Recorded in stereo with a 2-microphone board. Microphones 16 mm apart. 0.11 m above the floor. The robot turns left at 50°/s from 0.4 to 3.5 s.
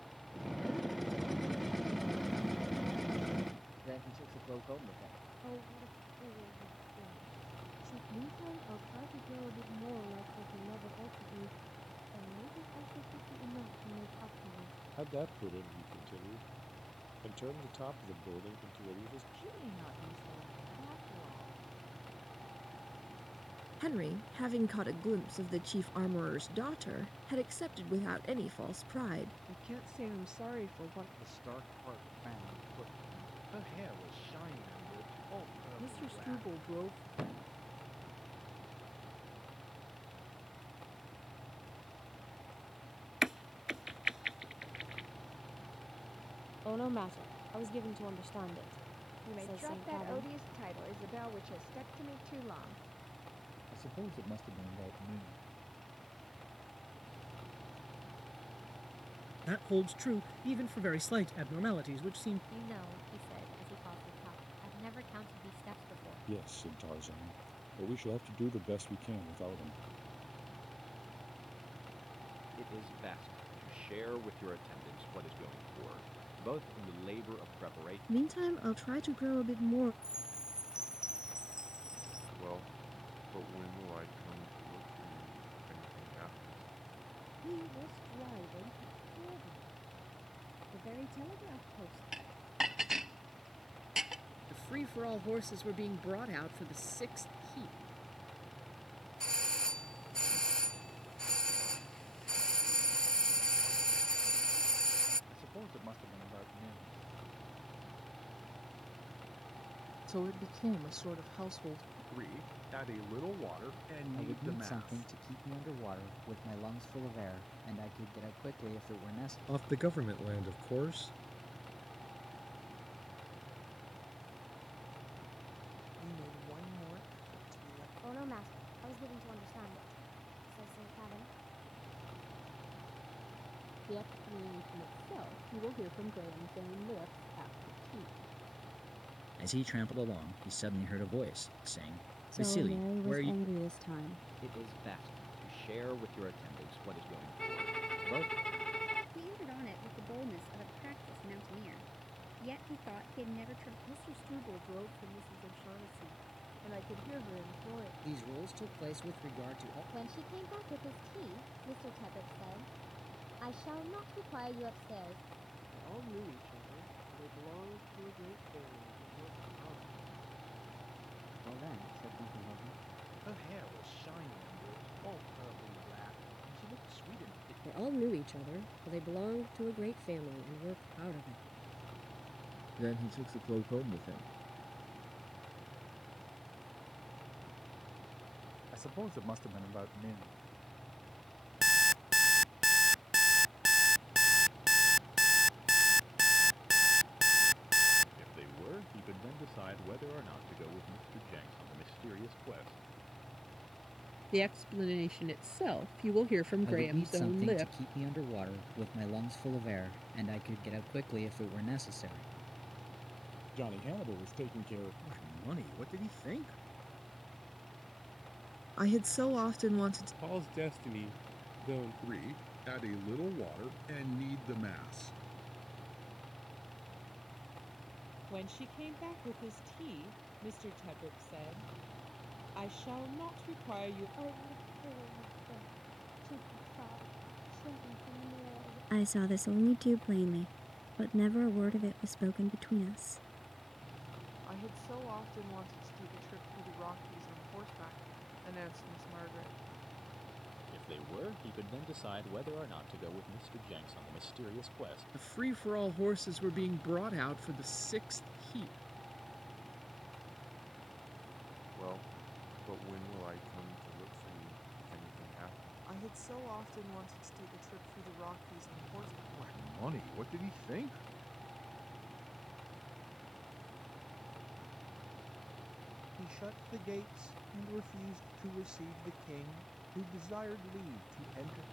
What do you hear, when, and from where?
3.8 s a man speaking: 25° right (ahead or behind)
5.4 s a woman speaking: 25° right (ahead or behind)
8.1 s a woman speaking: 45° right (ahead or behind)
15.0 s a man speaking: 25° right (ahead or behind)
19.3 s a woman speaking: centre (ahead or behind)
23.8 s a woman speaking: 10° right (ahead or behind)
29.5 s a woman speaking: 45° right (ahead or behind)
31.2 s a man speaking: centre (ahead or behind)
33.5 s a man speaking: 5° right (ahead or behind)
35.8 s a woman speaking: 10° left (ahead or behind)
37.2 s a thud: 35° right (ahead or behind)
43.2 s a crack: 30° right (ahead or behind)
46.6 s a woman speaking: 35° left (ahead or behind)
49.3 s a woman speaking: 80° right
53.7 s a man speaking: 25° left (ahead or behind)
59.5 s a man speaking: 10° right (ahead or behind)
62.5 s a woman speaking: 40° right (ahead or behind)
66.3 s a man speaking: 10° left (ahead or behind)
72.6 s a man speaking: 80° right
78.1 s a woman speaking: 20° right (ahead or behind)
80.0 s a chime: 65° right (ahead or behind)
82.4 s a man speaking: 80° right
87.4 s a woman speaking: 15° right (ahead or behind)
92.1 s dishes clattering: 25° right (ahead or behind)
94.5 s a woman speaking: 20° left (ahead or behind)
99.2 s a doorbell: 45° left (ahead or behind)
105.3 s a man speaking: 60° right (ahead or behind)
110.1 s a woman speaking: 50° right (ahead or behind)
112.1 s a man speaking: 80° right
114.2 s a man speaking: 40° left (ahead or behind)
119.5 s a man speaking: centre (ahead or behind)
126.0 s a woman speaking: 35° right (ahead or behind)
128.0 s a woman speaking: 40° right (ahead or behind)
133.9 s a woman speaking: 35° left (ahead or behind)
139.4 s a man speaking: 10° left (ahead or behind)
142.3 s a woman speaking: 65° left (ahead or behind)
144.4 s a man speaking: 10° left (ahead or behind)
147.4 s a violin: 50° left (ahead or behind)
149.2 s a woman speaking: 45° right (ahead or behind)
153.9 s a woman speaking: centre (ahead or behind)
158.0 s a man speaking: 35° right (ahead or behind)
159.9 s a woman speaking: 70° right (ahead or behind)
165.7 s a woman speaking: 70° right (ahead or behind)
171.4 s a man speaking: 75° right (ahead or behind)
173.2 s a man speaking: 10° right (ahead or behind)
177.7 s a woman speaking: 15° right (ahead or behind)
182.8 s a man speaking: 15° right (ahead or behind)
188.7 s a man speaking: 65° right (ahead or behind)
191.6 s an alarm clock: 20° right (ahead or behind)
198.2 s a man speaking: 35° right (ahead or behind)
204.3 s a woman speaking: 45° right (ahead or behind)
206.7 s a man speaking: centre (ahead or behind)
213.6 s a man speaking: 55° left (ahead or behind)
215.0 s a man speaking: 20° left (ahead or behind)
218.8 s a woman speaking: 20° right (ahead or behind)
220.2 s a man speaking: 5° right (ahead or behind)
222.0 s a man speaking: 30° left (ahead or behind)
228.3 s a woman speaking: 40° right (ahead or behind)
234.2 s a woman speaking: 50° left (ahead or behind)
238.9 s a woman speaking: centre (ahead or behind)
244.5 s a woman speaking: 5° left (ahead or behind)
250.7 s a man speaking: 60° right (ahead or behind)
255.1 s a woman speaking: 15° left (ahead or behind)
261.8 s a man speaking: 5° right (ahead or behind)
265.9 s a woman speaking: 30° right (ahead or behind)
269.3 s a man speaking: 80° right
276.2 s a man speaking: 75° right (ahead or behind)